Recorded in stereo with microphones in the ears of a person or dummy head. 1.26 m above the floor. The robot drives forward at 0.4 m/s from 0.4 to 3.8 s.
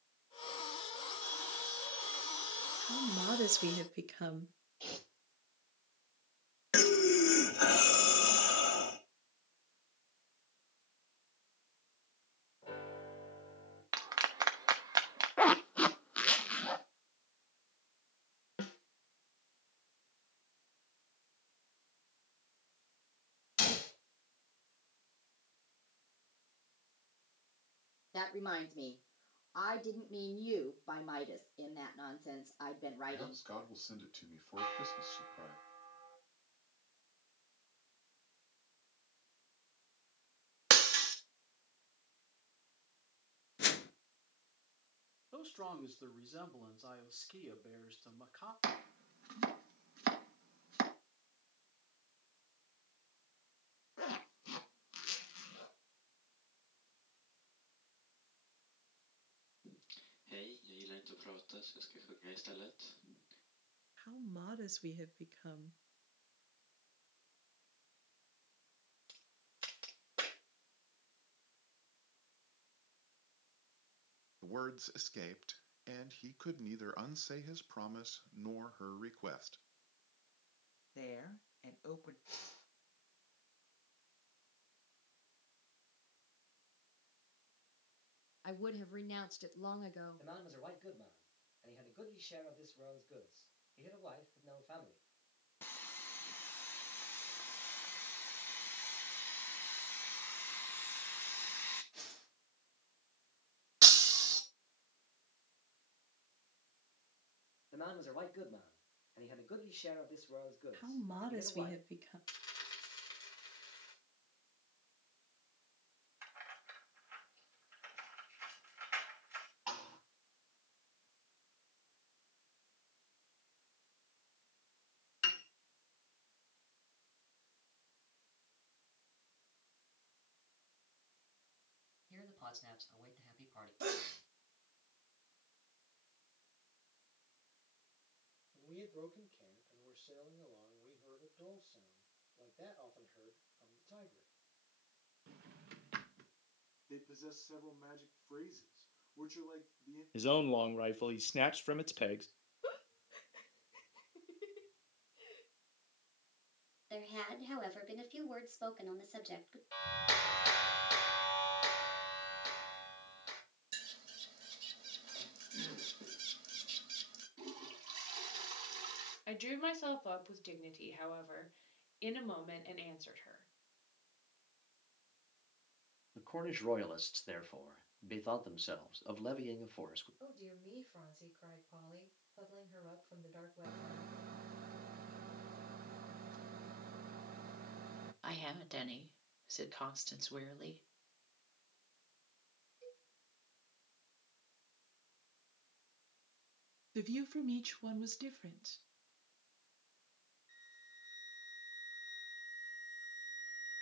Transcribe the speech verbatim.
How modest we have become. That reminds me, I didn't mean you by Midas in that nonsense I'd been writing. Perhaps God will send it to me for a Christmas surprise. So strong is the resemblance Ioskia bears to Makata. Hej, jag gillar inte att prata så jag ska sjunga istället. How modest we have become. The words escaped, and he could neither unsay his promise nor her request. There, an open... I would have renounced it long ago. The man was a right good man, and he had a goodly share of this world's goods. He had a wife with no family. The man was a right good man, and he had a goodly share of this world's goods. How modest we have become. Here the Podsnaps await the happy party. When we had broken camp and were sailing along, we heard a dull sound, like that often heard from the Tiber. They possess several magic phrases, which are like the... His own long rifle he snatched from its pegs. There had, however, been a few words spoken on the subject. I drew myself up with dignity, however, in a moment and answered her. The Cornish royalists, therefore, bethought themselves of levying a force. Oh, dear me, Phronsie, cried Polly, huddling her up from the dark web. I haven't any, said Constance wearily. The view from each one was different.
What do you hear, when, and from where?
1.2 s a bell: 15° left (ahead or behind), 4 m
2.8 s a woman speaking: 40° right (ahead or behind), 1.8 m; by 4.5 s 50° right (ahead or behind), 1.5 m
4.8 s tearing paper: 10° left (ahead or behind), 8 m
6.7 s breathing: 75° left (ahead or behind), 1.3 m
12.6 s a piano: 25° left (ahead or behind), 3.5 m
13.9 s a clap: 25° right (ahead or behind), 0.9 m
15.4 s a zipper: 5° left (ahead or behind), 0.5 m
18.6 s a snare drum: 70° left (ahead or behind), 1.0 m
23.6 s a gunshot: 55° left (ahead or behind), 2.5 m
28.1 s a woman speaking: 15° left (ahead or behind), 3 m
33.1 s a man speaking: 10° left (ahead or behind), 5.5 m
34.6 s a bell: 30° right (ahead or behind), 3.5 m
40.7 s breaking glass: 65° right (ahead or behind), 1.3 m
43.6 s a whoosh: 55° left (ahead or behind), 0.6 m
45.3 s a man speaking: 10° right (ahead or behind), 3 m
48.6 s chopping: 60° right (ahead or behind), 1.1 m
54.0 s a zipper: 80° left, 1.3 m
59.6 s singing: 15° left (ahead or behind), 8 m
64.0 s a woman speaking: 50° right (ahead or behind), 0.9 m
69.1 s a crack: 30° right (ahead or behind), 3 m
74.4 s a man speaking: 75° right (ahead or behind), 0.7 m
81.0 s a woman speaking: 60° left (ahead or behind), 1.2 m
82.2 s a whoosh: 15° left (ahead or behind), 5.5 m
88.4 s a woman speaking: 65° left (ahead or behind), 1.2 m
90.2 s a man speaking: 5° left (ahead or behind), 5 m
95.6 s sawing: 5° left (ahead or behind), 0.8 m
101.9 s a whoosh: 5° left (ahead or behind), 3 m
103.8 s breaking glass: 20° right (ahead or behind), 1.3 m
107.7 s a man speaking: 35° left (ahead or behind), 2.5 m
110.7 s a woman speaking: 10° right (ahead or behind), 2 m
112.3 s a dropped coin: 20° left (ahead or behind), 1.8 m
116.2 s keys jangling: 15° right (ahead or behind), 2.5 m
119.7 s a thud: 5° right (ahead or behind), 6.5 m
125.2 s a piano: 70° left (ahead or behind), 1.8 m
132.1 s a man speaking: centre (ahead or behind), 8.5 m
133.8 s a sneeze: 65° right (ahead or behind), 1.8 m
138.5 s a man speaking: centre (ahead or behind), 6 m
145.3 s a drawer: 55° right (ahead or behind), 0.8 m
146.9 s a man speaking: 15° left (ahead or behind), 8.5 m
150.1 s a man speaking: 30° left (ahead or behind), 0.7 m
152.6 s a giggle: 20° left (ahead or behind), 1.1 m
156.9 s a woman speaking: 5° left (ahead or behind), 6 m
159.7 s a clap: 20° left (ahead or behind), 5 m
163.7 s a bird: 30° right (ahead or behind), 2.5 m
167.4 s a toilet flushing: 25° right (ahead or behind), 2.5 m
169.3 s a woman speaking: 45° left (ahead or behind), 3 m
176.2 s a man speaking: 10° left (ahead or behind), 1.8 m
180.2 s a woman speaking: 10° right (ahead or behind), 4 m
183.6 s a microwave: 50° right (ahead or behind), 0.6 m
188.2 s a woman speaking: centre (ahead or behind), 2.5 m
192.8 s a cowbell: 5° left (ahead or behind), 8 m
196.9 s a woman speaking: 65° right (ahead or behind), 1.3 m
200.5 s a flute: 50° left (ahead or behind), 1.8 m